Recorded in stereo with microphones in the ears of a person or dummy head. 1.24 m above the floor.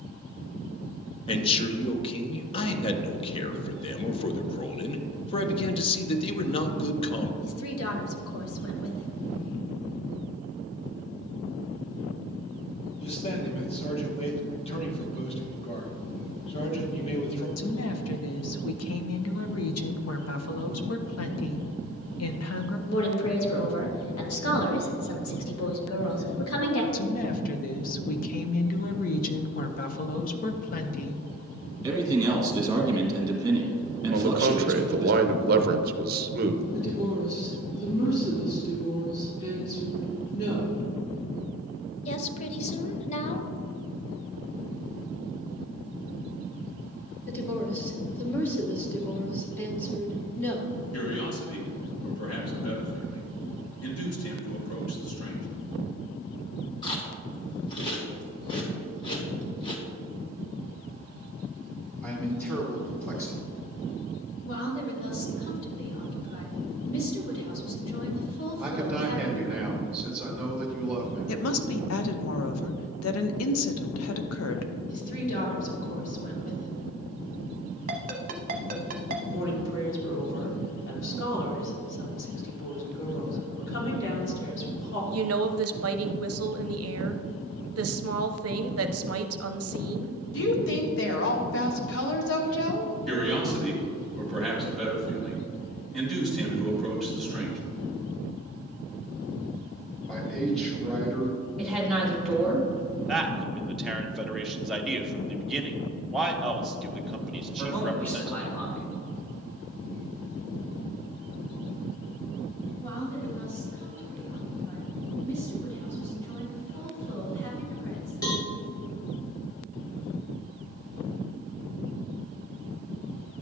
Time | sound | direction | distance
1.3 | a man speaking | 30° left (ahead or behind) | 0.7 m
7.4 | a woman speaking | 80° left | 1.3 m
13.0 | a man speaking | 35° left (ahead or behind) | 1.2 m
17.6 | a woman speaking | 70° left (ahead or behind) | 0.8 m
22.9 | a woman speaking | 85° left | 1.7 m
26.9 | a woman speaking | 45° left (ahead or behind) | 0.6 m
31.8 | a man speaking | 20° right (ahead or behind) | 1.6 m
34.1 | a man speaking | 45° right (ahead or behind) | 0.6 m
36.7 | a woman speaking | 60° left (ahead or behind) | 2 m
42.0 | a woman speaking | 35° left (ahead or behind) | 0.8 m
47.3 | a woman speaking | 10° left (ahead or behind) | 1.7 m
50.9 | a man speaking | 75° left (ahead or behind) | 2.5 m
56.8 | chewing | 25° left (ahead or behind) | 1.4 m
62.0 | a man speaking | 10° left (ahead or behind) | 1.8 m
64.4 | a woman speaking | 70° left (ahead or behind) | 2.5 m
68.6 | a man speaking | 10° right (ahead or behind) | 1.2 m
71.3 | a woman speaking | 85° left | 0.7 m
74.9 | a woman speaking | 40° left (ahead or behind) | 2.5 m
77.9 | a ringtone | 40° right (ahead or behind) | 0.9 m
79.3 | a woman speaking | 70° left (ahead or behind) | 3 m
85.1 | a woman speaking | 65° right (ahead or behind) | 0.6 m
90.3 | a woman speaking | 70° left (ahead or behind) | 1.2 m
93.1 | a man speaking | centre (ahead or behind) | 2.5 m
100.1 | a man speaking | 5° left (ahead or behind) | 2.5 m
101.6 | a woman speaking | centre (ahead or behind) | 3 m
103.1 | a man speaking | centre (ahead or behind) | 0.9 m
107.6 | a man speaking | 15° left (ahead or behind) | 2.5 m
112.8 | a woman speaking | 15° left (ahead or behind) | 3 m
118.2 | a cowbell | 20° left (ahead or behind) | 1.2 m